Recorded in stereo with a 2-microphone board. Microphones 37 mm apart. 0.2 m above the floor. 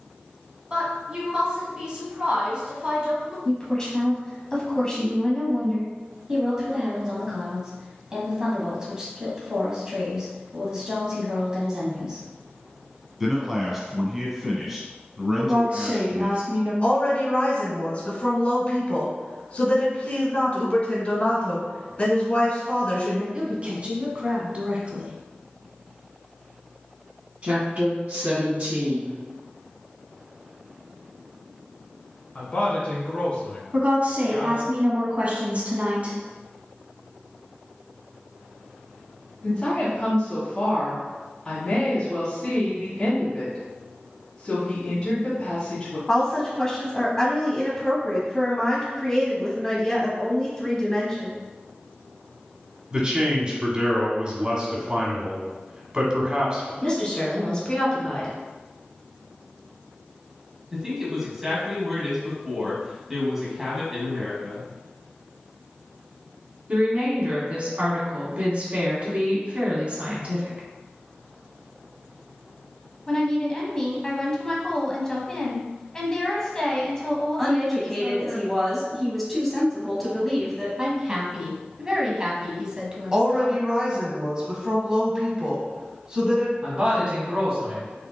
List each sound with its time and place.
0.7 s a woman speaking: 30° right (ahead or behind), 1.9 m
3.5 s a woman speaking: 15° left (ahead or behind), 1.0 m
6.3 s a woman speaking: 20° right (ahead or behind), 1.6 m
13.2 s a man speaking: 10° right (ahead or behind), 1.6 m
15.4 s a woman speaking: 40° right (ahead or behind), 1.4 m
16.8 s a woman speaking: 35° left (ahead or behind), 1.8 m
23.3 s a woman speaking: 35° right (ahead or behind), 1.3 m
27.4 s a woman speaking: 40° right (ahead or behind), 2.0 m
32.4 s a man speaking: 35° left (ahead or behind), 1.5 m
33.7 s a woman speaking: 40° right (ahead or behind), 1.2 m
39.4 s a woman speaking: 25° left (ahead or behind), 1.9 m
46.1 s a woman speaking: 15° left (ahead or behind), 1.3 m
52.9 s a man speaking: 25° right (ahead or behind), 1.2 m
56.8 s a woman speaking: 25° left (ahead or behind), 1.7 m
60.7 s a man speaking: 10° right (ahead or behind), 1.6 m
66.7 s a woman speaking: 40° right (ahead or behind), 1.8 m
73.1 s a woman speaking: 20° left (ahead or behind), 1.0 m
77.4 s a woman speaking: 5° left (ahead or behind), 1.5 m
80.8 s a woman speaking: 20° right (ahead or behind), 1.0 m
83.1 s a woman speaking: 20° right (ahead or behind), 1.3 m
86.6 s a man speaking: 30° right (ahead or behind), 1.4 m